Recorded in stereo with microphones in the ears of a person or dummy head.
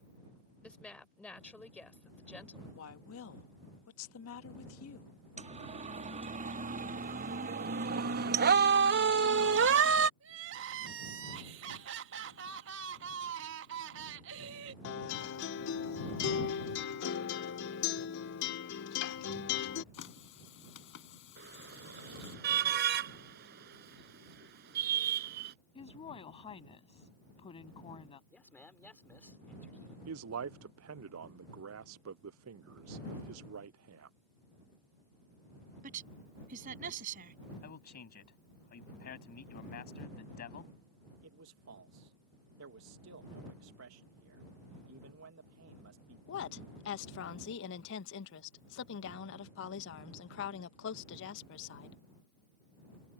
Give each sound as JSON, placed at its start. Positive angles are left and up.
{"t": 0.6, "sound": "a woman speaking", "side_deg": 10}
{"t": 2.8, "sound": "a woman speaking", "side_deg": 80}
{"t": 5.4, "sound": "a siren", "side_deg": -35}
{"t": 10.2, "sound": "crying", "side_deg": -65}
{"t": 14.8, "sound": "a guitar", "side_deg": 70}
{"t": 19.9, "sound": "a running tap", "side_deg": 65}
{"t": 21.4, "sound": "a car horn", "side_deg": -55}
{"t": 25.8, "sound": "a woman speaking", "side_deg": 30}
{"t": 28.3, "sound": "a man speaking", "side_deg": 10}
{"t": 30.1, "sound": "a man speaking", "side_deg": -75}
{"t": 35.8, "sound": "a woman speaking", "side_deg": -45}
{"t": 37.6, "sound": "a man speaking", "side_deg": 55}
{"t": 41.2, "sound": "a man speaking", "side_deg": -75}
{"t": 46.3, "sound": "a woman speaking", "side_deg": 75}